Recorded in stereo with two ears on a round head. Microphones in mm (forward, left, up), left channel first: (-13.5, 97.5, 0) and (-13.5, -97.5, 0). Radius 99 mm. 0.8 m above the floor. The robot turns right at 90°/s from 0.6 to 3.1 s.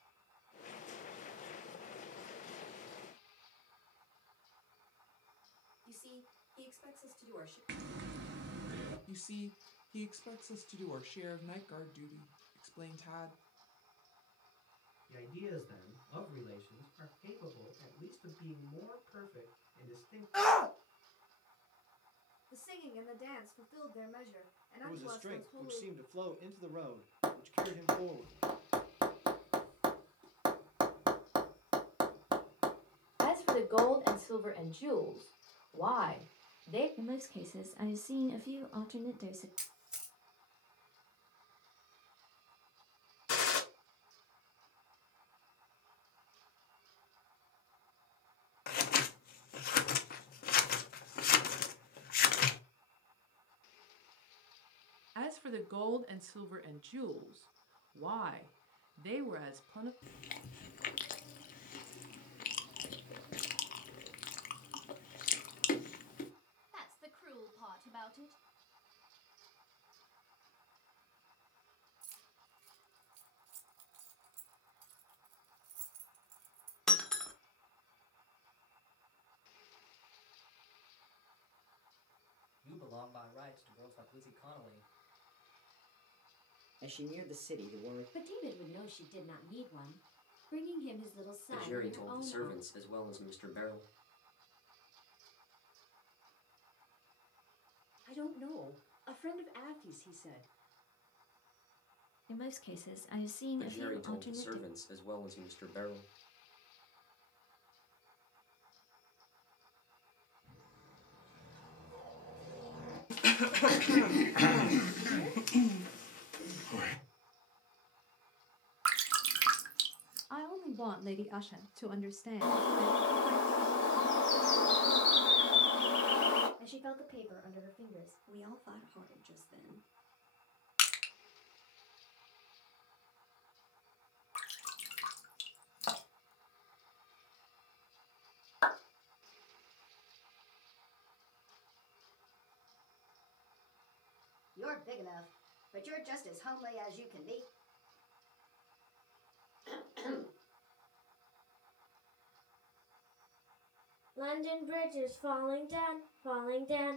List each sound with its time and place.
5.8 s a woman speaking: 20° left (ahead or behind), 3.5 m
7.7 s breathing: 55° right (ahead or behind), 0.8 m
9.1 s a woman speaking: 30° left (ahead or behind), 0.6 m
15.1 s a man speaking: 45° left (ahead or behind), 3.5 m
20.3 s a shout: centre (ahead or behind), 0.7 m
22.5 s a woman speaking: 45° left (ahead or behind), 1.1 m
24.8 s a man speaking: 35° right (ahead or behind), 0.7 m
27.2 s tapping: 20° right (ahead or behind), 0.8 m
33.2 s a woman speaking: 25° left (ahead or behind), 2.5 m
37.0 s a woman speaking: 10° right (ahead or behind), 0.6 m
39.6 s a camera shutter: 5° right (ahead or behind), 1.5 m
43.3 s a gunshot: 75° left (ahead or behind), 1.1 m
48.7 s scissors: 40° left (ahead or behind), 0.5 m
55.1 s a woman speaking: 60° right (ahead or behind), 0.6 m
60.0 s chewing: 40° left (ahead or behind), 0.6 m
66.7 s a woman speaking: 5° right (ahead or behind), 1.2 m
72.0 s keys jangling: 75° right (ahead or behind), 0.8 m
76.9 s breaking glass: 5° left (ahead or behind), 1.0 m
82.6 s a man speaking: 25° left (ahead or behind), 3.5 m
86.8 s a man speaking: 30° right (ahead or behind), 1.0 m
88.1 s a woman speaking: 35° left (ahead or behind), 1.7 m
91.5 s a man speaking: 55° left (ahead or behind), 1.3 m
98.0 s a woman speaking: 10° left (ahead or behind), 3 m
102.3 s a woman speaking: 55° left (ahead or behind), 0.8 m
103.6 s a man speaking: 15° left (ahead or behind), 1.1 m
110.4 s a whoosh: 45° right (ahead or behind), 2.5 m
113.1 s throat clearing: 40° left (ahead or behind), 0.8 m
118.8 s dripping: 60° right (ahead or behind), 0.7 m
120.3 s a woman speaking: centre (ahead or behind), 0.7 m
122.4 s a bird: 55° left (ahead or behind), 1.3 m
126.6 s a woman speaking: 15° right (ahead or behind), 2 m
128.3 s a woman speaking: 30° right (ahead or behind), 1.8 m
130.8 s crushing: 75° left (ahead or behind), 0.8 m
134.3 s dripping: 30° left (ahead or behind), 0.7 m
138.6 s a clap: 65° left (ahead or behind), 1.6 m
144.6 s a woman speaking: 5° right (ahead or behind), 1.9 m
149.7 s a cough: centre (ahead or behind), 1.7 m
154.2 s singing: 20° right (ahead or behind), 2.5 m